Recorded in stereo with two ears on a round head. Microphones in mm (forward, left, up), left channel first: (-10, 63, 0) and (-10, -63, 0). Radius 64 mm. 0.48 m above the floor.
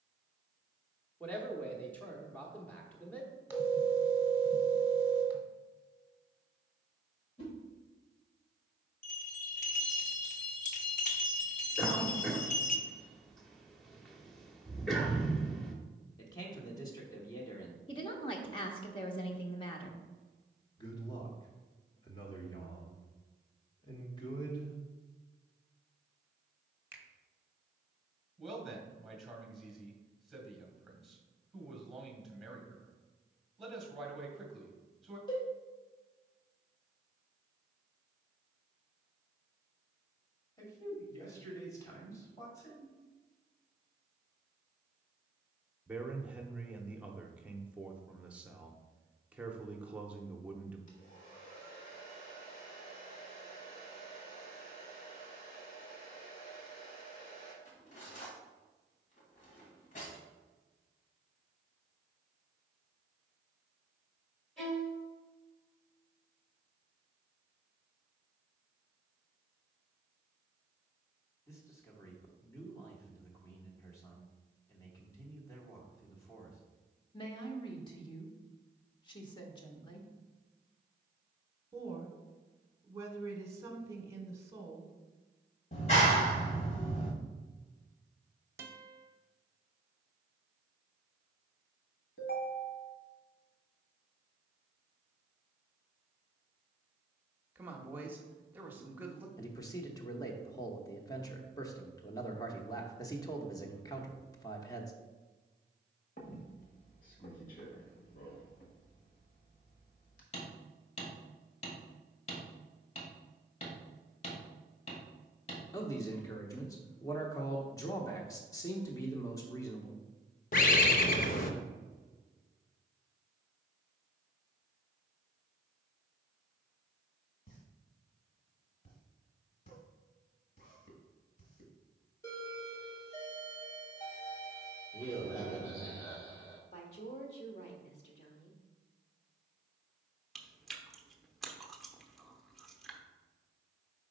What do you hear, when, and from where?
1.2 s a man speaking: 10° left (ahead or behind), 1.0 m
3.5 s a phone ringing: 20° right (ahead or behind), 1.4 m
7.4 s a whoosh: 45° left (ahead or behind), 1.6 m
9.0 s a bell: 50° left (ahead or behind), 0.9 m
11.8 s a cough: centre (ahead or behind), 1.2 m
16.2 s a man speaking: 25° left (ahead or behind), 1.1 m
17.9 s a woman speaking: 35° left (ahead or behind), 0.9 m
20.8 s a man speaking: 30° left (ahead or behind), 1.4 m
26.9 s a finger snap: 15° right (ahead or behind), 1.0 m
28.4 s a man speaking: centre (ahead or behind), 2.5 m
35.3 s a cowbell: 35° left (ahead or behind), 1.8 m
40.6 s a man speaking: 25° left (ahead or behind), 2.5 m
45.9 s a man speaking: 10° right (ahead or behind), 0.7 m
50.9 s a hair dryer: 55° left (ahead or behind), 1.8 m
57.6 s cutlery clinking: 60° left (ahead or behind), 2 m
64.6 s a violin: 5° left (ahead or behind), 2 m
71.5 s a man speaking: 20° left (ahead or behind), 1.4 m
77.1 s a woman speaking: 35° left (ahead or behind), 1.1 m
81.7 s a woman speaking: 25° right (ahead or behind), 1.3 m
85.7 s a clap: 50° left (ahead or behind), 1.6 m
88.6 s a guitar: 20° right (ahead or behind), 0.7 m
92.2 s a ringtone: 85° left, 1.5 m
97.5 s a woman speaking: 15° right (ahead or behind), 0.9 m
99.4 s a man speaking: 25° left (ahead or behind), 0.7 m
106.2 s a squeak: 65° left (ahead or behind), 1.5 m
110.3 s hammering: 50° left (ahead or behind), 1.7 m
115.7 s a man speaking: 25° left (ahead or behind), 0.7 m
120.5 s a bird: 60° left (ahead or behind), 0.6 m
127.5 s a pop: 55° left (ahead or behind), 1.7 m
132.2 s a doorbell: 25° left (ahead or behind), 1.3 m
136.7 s a woman speaking: 45° left (ahead or behind), 1.2 m
140.3 s chewing: centre (ahead or behind), 0.8 m